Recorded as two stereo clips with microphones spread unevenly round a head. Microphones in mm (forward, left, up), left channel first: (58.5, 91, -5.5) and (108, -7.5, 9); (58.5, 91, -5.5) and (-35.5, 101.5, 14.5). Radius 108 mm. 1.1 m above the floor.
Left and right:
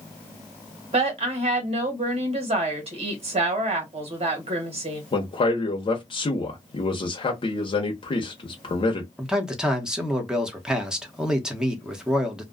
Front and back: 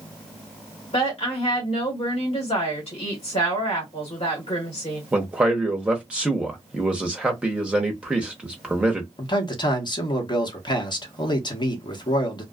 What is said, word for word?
But I had no burning desire to eat sour apples without grimacing. When Kwairyou left Suwa, he was as happy as any priest is permitted. From time to time, similar bills were passed, only to meet with royal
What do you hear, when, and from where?
0.9 s a woman speaking: 30° right, 1.6 m
5.1 s a man speaking: 90° left, 0.9 m
9.2 s a man speaking: 25° left, 1.2 m